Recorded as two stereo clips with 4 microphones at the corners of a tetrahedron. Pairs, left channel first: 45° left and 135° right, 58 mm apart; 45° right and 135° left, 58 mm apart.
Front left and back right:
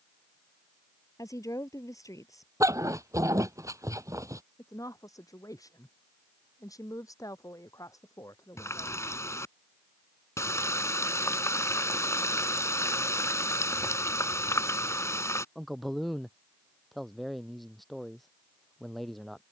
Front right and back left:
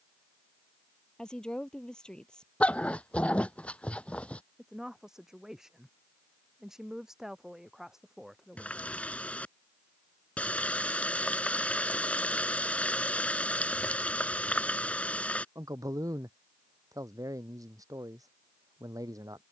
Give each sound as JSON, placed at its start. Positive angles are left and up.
{"t": 1.2, "sound": "a woman speaking", "azimuth_deg": 30}
{"t": 2.6, "sound": "a dog barking", "azimuth_deg": -115}
{"t": 4.6, "sound": "a woman speaking", "azimuth_deg": 55}
{"t": 8.6, "sound": "a running tap", "azimuth_deg": 20}
{"t": 15.6, "sound": "a man speaking", "azimuth_deg": 130}